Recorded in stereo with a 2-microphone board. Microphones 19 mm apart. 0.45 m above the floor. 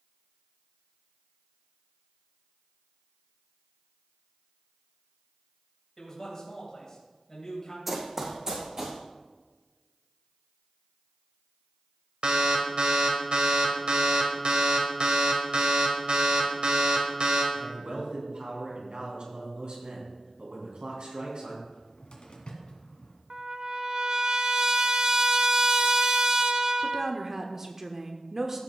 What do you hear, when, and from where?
6.0 s a man speaking: 30° left (ahead or behind), 2.5 m
7.9 s running footsteps: 10° right (ahead or behind), 1.5 m; by 9.0 s 45° right (ahead or behind), 2.5 m
12.2 s an alarm: 60° right (ahead or behind), 1.6 m
17.5 s a man speaking: 65° right (ahead or behind), 3 m
21.6 s a cupboard door: 65° left (ahead or behind), 1.8 m
23.3 s a trumpet: 35° right (ahead or behind), 0.6 m
26.8 s a woman speaking: 20° right (ahead or behind), 0.8 m